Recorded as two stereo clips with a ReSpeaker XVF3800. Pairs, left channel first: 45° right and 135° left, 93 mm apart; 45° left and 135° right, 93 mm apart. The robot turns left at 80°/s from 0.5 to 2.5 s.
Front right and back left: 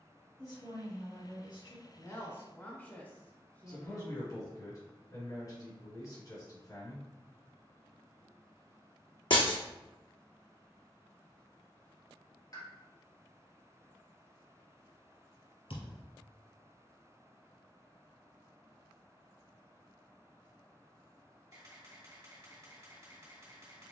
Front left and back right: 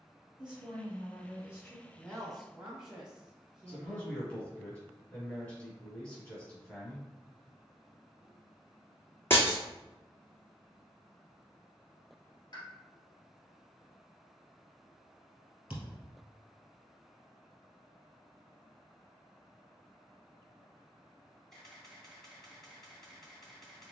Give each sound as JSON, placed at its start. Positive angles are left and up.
{"t": 0.4, "sound": "a woman speaking", "azimuth_deg": 145, "distance_m": 2.0}
{"t": 2.0, "sound": "a woman speaking", "azimuth_deg": -20, "distance_m": 0.9}
{"t": 3.7, "sound": "a man speaking", "azimuth_deg": -20, "distance_m": 1.9}
{"t": 9.3, "sound": "breaking glass", "azimuth_deg": -20, "distance_m": 1.0}
{"t": 12.5, "sound": "a pop", "azimuth_deg": 5, "distance_m": 1.7}
{"t": 15.7, "sound": "a thud", "azimuth_deg": -50, "distance_m": 1.9}
{"t": 21.5, "sound": "a camera shutter", "azimuth_deg": 125, "distance_m": 1.8}